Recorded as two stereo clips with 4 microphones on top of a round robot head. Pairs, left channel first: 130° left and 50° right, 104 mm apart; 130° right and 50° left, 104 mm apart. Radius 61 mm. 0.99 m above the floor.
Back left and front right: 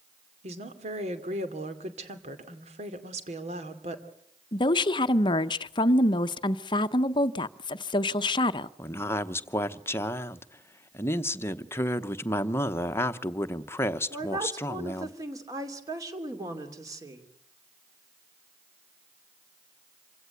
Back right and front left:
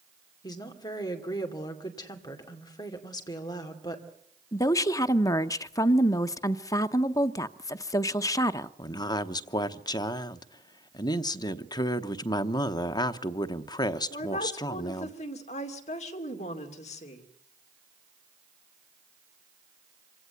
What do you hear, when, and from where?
0.4 s a woman speaking: 75° right, 2.5 m
4.5 s a woman speaking: 175° left, 0.7 m
8.8 s a woman speaking: 170° right, 0.9 m
14.1 s a woman speaking: 110° right, 2.5 m